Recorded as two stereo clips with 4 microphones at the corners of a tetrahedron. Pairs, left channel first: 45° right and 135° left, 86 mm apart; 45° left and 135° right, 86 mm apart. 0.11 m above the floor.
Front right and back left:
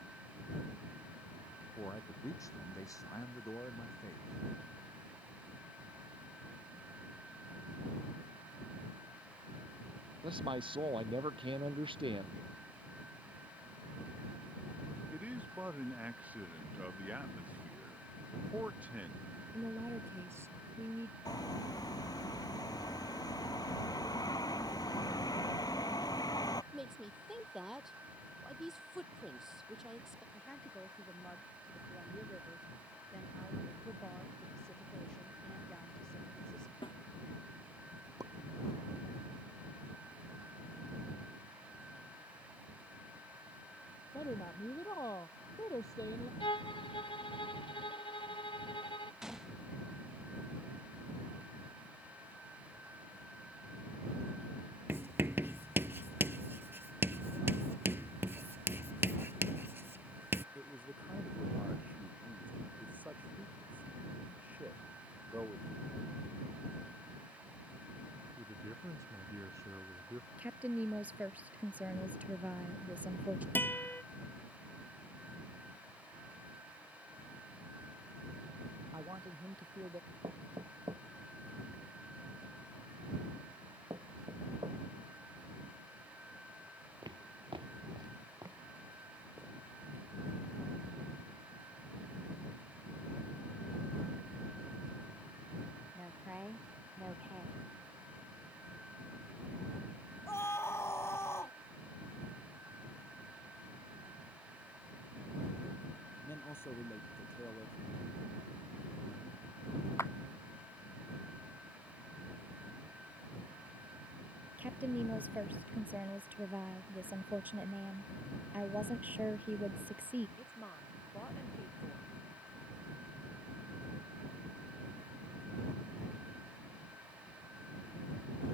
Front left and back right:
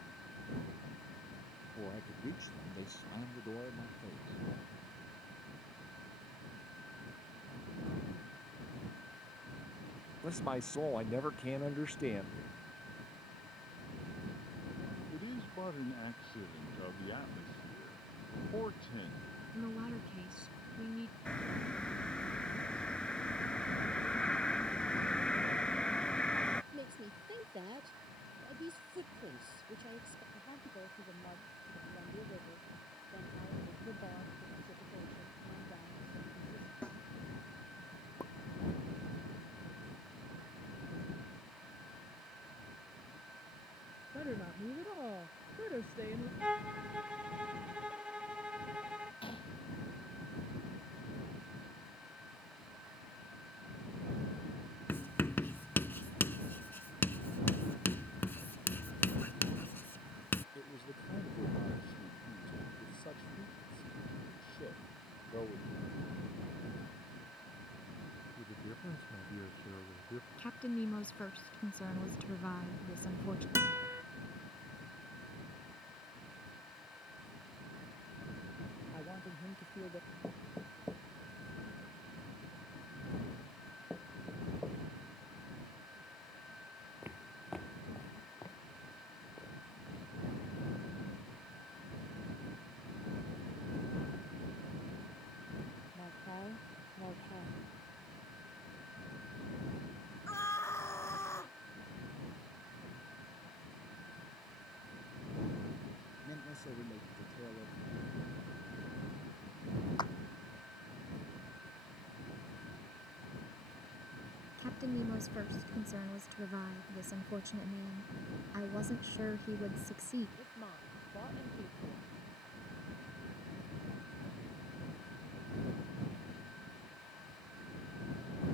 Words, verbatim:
Before I could reach them, they slammed the door in my face. Bless my soul, I never can understand. It is but an accident of the atmosphere. Report ten. In the latter case, we need... Makes me think that uh, these footprints, which I expect I had to go through the mud to the Columbia River, then out over the bar to the Pacific Ocean, and on down to San Francisco. Better not move at all. Better stay in. It was the kind of remark she used with such frequency and shit, though it with a difference, my dear sir, with a difference. Captain Nemo's first concern was to revive this unfortunate. I wanted him to feel that. No pray, no pay. Men also relate to the tale of Captain Nemo's first concern was to revive this unfortunate man. I wasn't sure he would succeed. It's mine, bought and paid for.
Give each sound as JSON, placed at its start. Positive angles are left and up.
{"t": 1.8, "sound": "a man speaking", "azimuth_deg": 5}
{"t": 10.2, "sound": "a man speaking", "azimuth_deg": 125}
{"t": 15.1, "sound": "a man speaking", "azimuth_deg": 60}
{"t": 19.5, "sound": "a woman speaking", "azimuth_deg": 155}
{"t": 21.2, "sound": "a bird", "azimuth_deg": -30}
{"t": 26.7, "sound": "a woman speaking", "azimuth_deg": -140}
{"t": 30.3, "sound": "a woman speaking", "azimuth_deg": 35}
{"t": 36.8, "sound": "a snare drum", "azimuth_deg": -35}
{"t": 38.2, "sound": "a pop", "azimuth_deg": 95}
{"t": 44.1, "sound": "a woman speaking", "azimuth_deg": -80}
{"t": 46.4, "sound": "a violin", "azimuth_deg": -60}
{"t": 49.2, "sound": "a gunshot", "azimuth_deg": 50}
{"t": 54.9, "sound": "writing", "azimuth_deg": 95}
{"t": 60.5, "sound": "a man speaking", "azimuth_deg": 65}
{"t": 68.4, "sound": "a man speaking", "azimuth_deg": 80}
{"t": 70.4, "sound": "a woman speaking", "azimuth_deg": 95}
{"t": 73.5, "sound": "a guitar", "azimuth_deg": -95}
{"t": 78.9, "sound": "a man speaking", "azimuth_deg": 105}
{"t": 80.2, "sound": "knocking", "azimuth_deg": 130}
{"t": 87.0, "sound": "footsteps", "azimuth_deg": 165}
{"t": 95.9, "sound": "a woman speaking", "azimuth_deg": 60}
{"t": 100.3, "sound": "a scream", "azimuth_deg": 0}
{"t": 106.2, "sound": "a man speaking", "azimuth_deg": 10}
{"t": 110.0, "sound": "a clap", "azimuth_deg": 10}
{"t": 114.6, "sound": "a woman speaking", "azimuth_deg": -165}
{"t": 120.4, "sound": "a woman speaking", "azimuth_deg": 20}